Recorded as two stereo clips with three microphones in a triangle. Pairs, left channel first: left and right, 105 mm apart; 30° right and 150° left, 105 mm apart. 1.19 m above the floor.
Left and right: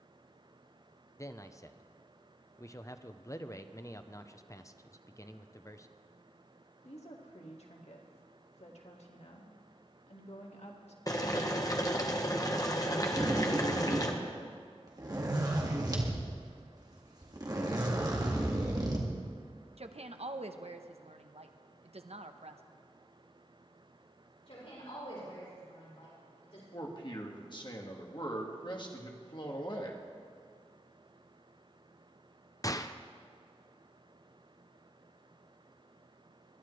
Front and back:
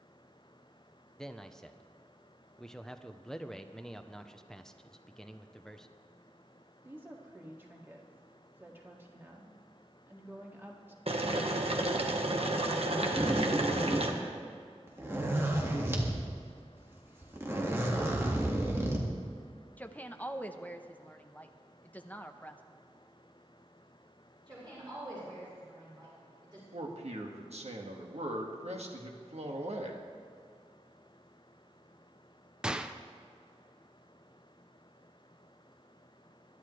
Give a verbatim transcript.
Then I said, we shall have to obliterate many obnoxious passages, beginning with the verse, "These are pretty trinkets," said Trotina, and going up to... Chopin always wears his learning light. It does not oppress. Chopin always wears his learning light. Before Peter could say another word, Cresty had flown away.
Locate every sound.
1.2 s a man speaking: 50° left, 0.6 m
6.8 s a woman speaking: 80° left, 2 m
11.1 s boiling: 140° left, 1.2 m
13.1 s a zipper: 145° right, 1.8 m
19.8 s a woman speaking: 105° right, 0.8 m
24.5 s a woman speaking: 105° left, 5 m
26.7 s a man speaking: 135° left, 1.7 m
32.6 s a gunshot: 75° left, 0.5 m